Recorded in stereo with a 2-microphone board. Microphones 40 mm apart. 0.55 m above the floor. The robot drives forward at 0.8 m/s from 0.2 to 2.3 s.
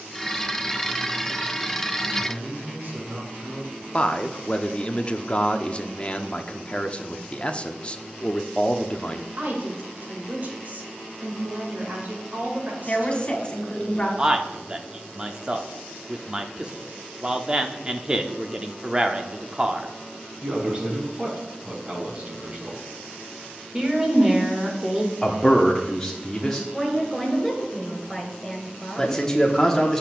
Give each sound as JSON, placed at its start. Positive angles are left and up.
{"t": 2.2, "sound": "a man speaking", "side_deg": -60, "distance_m": 2.5}
{"t": 3.9, "sound": "a man speaking", "side_deg": 35, "distance_m": 0.7}
{"t": 9.4, "sound": "a woman speaking", "side_deg": -50, "distance_m": 2.5}
{"t": 12.9, "sound": "a woman speaking", "side_deg": 30, "distance_m": 2.0}
{"t": 14.2, "sound": "a man speaking", "side_deg": -20, "distance_m": 0.9}
{"t": 20.4, "sound": "a man speaking", "side_deg": -30, "distance_m": 4.0}
{"t": 23.7, "sound": "a woman speaking", "side_deg": -20, "distance_m": 2.0}
{"t": 25.2, "sound": "a man speaking", "side_deg": 15, "distance_m": 1.0}
{"t": 26.7, "sound": "a woman speaking", "side_deg": 5, "distance_m": 2.5}
{"t": 29.0, "sound": "a man speaking", "side_deg": 15, "distance_m": 1.4}